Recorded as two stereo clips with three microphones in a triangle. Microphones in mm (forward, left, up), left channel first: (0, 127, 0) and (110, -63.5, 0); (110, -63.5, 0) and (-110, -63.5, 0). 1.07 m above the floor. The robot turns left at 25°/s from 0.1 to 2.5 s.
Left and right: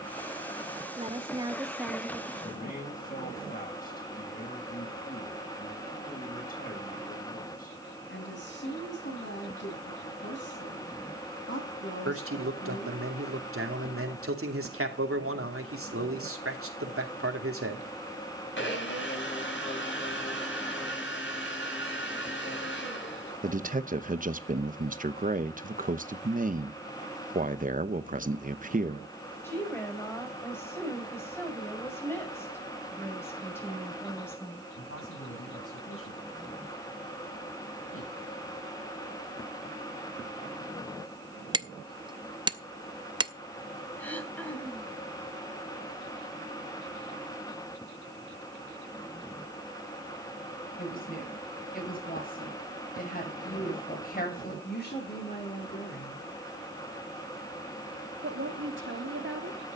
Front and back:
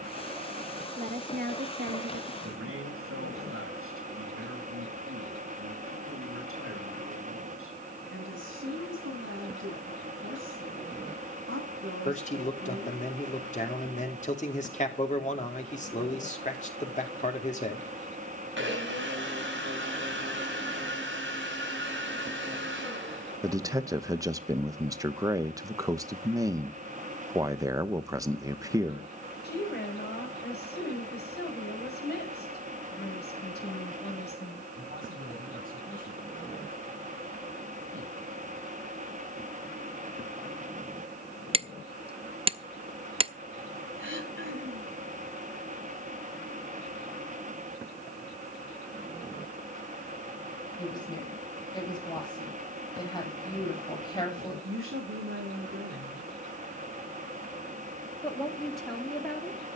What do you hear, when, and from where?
1.0 s a woman speaking: 120° right, 1.8 m; by 2.3 s 155° right, 1.8 m
2.4 s a man speaking: 170° left, 7 m
8.1 s a woman speaking: 155° left, 7.5 m
12.1 s a man speaking: 55° right, 2.5 m
18.6 s a blender: 150° left, 4.5 m
23.4 s a man speaking: 105° right, 0.9 m
29.4 s a woman speaking: 40° left, 6 m
34.8 s a man speaking: 130° left, 9 m
41.5 s hammering: 120° right, 0.5 m
44.0 s throat clearing: 155° right, 1.9 m
50.8 s a woman speaking: 70° left, 6.5 m
54.6 s a woman speaking: 160° left, 3.5 m
58.2 s a woman speaking: 75° right, 3 m